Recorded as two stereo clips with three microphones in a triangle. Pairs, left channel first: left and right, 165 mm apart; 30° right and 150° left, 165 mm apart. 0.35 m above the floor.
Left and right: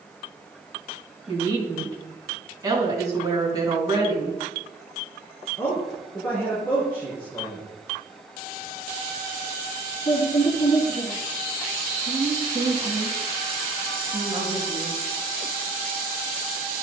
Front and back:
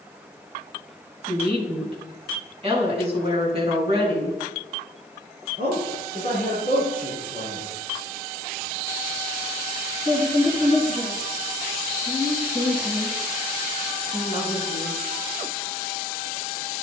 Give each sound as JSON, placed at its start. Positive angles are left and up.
{"t": 1.3, "sound": "a woman speaking", "azimuth_deg": -160, "distance_m": 4.5}
{"t": 5.6, "sound": "a man speaking", "azimuth_deg": 165, "distance_m": 5.0}
{"t": 10.1, "sound": "a woman speaking", "azimuth_deg": 115, "distance_m": 2.5}
{"t": 12.1, "sound": "a woman speaking", "azimuth_deg": -150, "distance_m": 3.0}